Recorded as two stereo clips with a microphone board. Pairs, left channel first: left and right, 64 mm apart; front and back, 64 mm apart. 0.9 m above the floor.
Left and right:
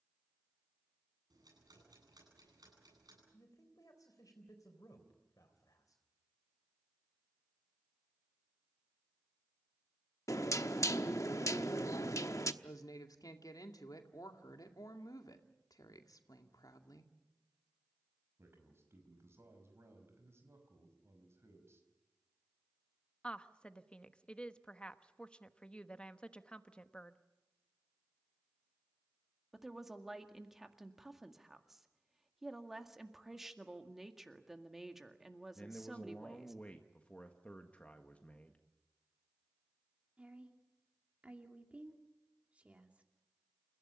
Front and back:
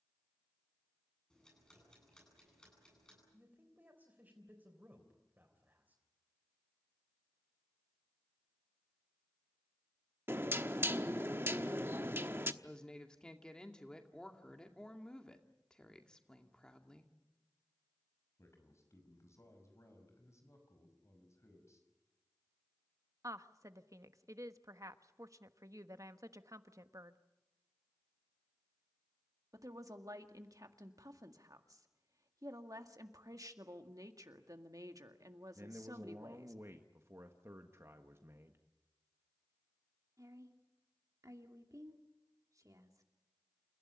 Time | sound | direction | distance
1.3 | ticking | 80° right | 9.5 m
3.3 | a man speaking | 120° left | 3.5 m
10.3 | knocking | 130° left | 1.0 m
12.6 | a woman speaking | 75° left | 2 m
18.4 | a man speaking | 40° right | 5.5 m
23.2 | a woman speaking | 165° left | 1.1 m
29.5 | a woman speaking | 175° right | 1.9 m
35.5 | a man speaking | 155° left | 1.4 m
40.2 | a woman speaking | 160° right | 2.5 m